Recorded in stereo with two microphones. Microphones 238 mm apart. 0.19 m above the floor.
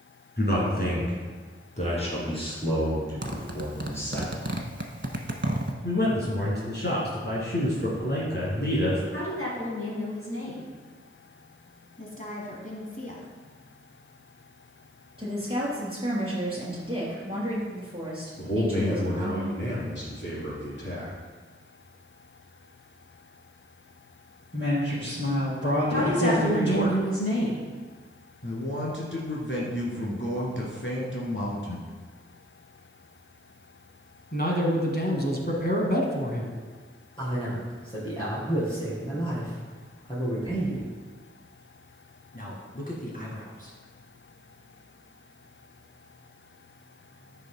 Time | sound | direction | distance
0.4 | a man speaking | 45° left (ahead or behind) | 2.5 m
3.2 | a zipper | 50° right (ahead or behind) | 1.0 m
5.8 | a man speaking | 45° left (ahead or behind) | 2.5 m
9.1 | a woman speaking | 65° left (ahead or behind) | 3.5 m
12.0 | a woman speaking | 35° left (ahead or behind) | 1.5 m
15.2 | a woman speaking | 20° right (ahead or behind) | 3.5 m
18.4 | a man speaking | 50° left (ahead or behind) | 4 m
24.5 | a woman speaking | 55° left (ahead or behind) | 4 m
25.9 | a woman speaking | 65° left (ahead or behind) | 4 m
28.4 | a man speaking | 55° left (ahead or behind) | 2 m
34.3 | a man speaking | 40° left (ahead or behind) | 1.5 m
37.2 | a man speaking | 20° left (ahead or behind) | 4 m
42.3 | a man speaking | 35° left (ahead or behind) | 3 m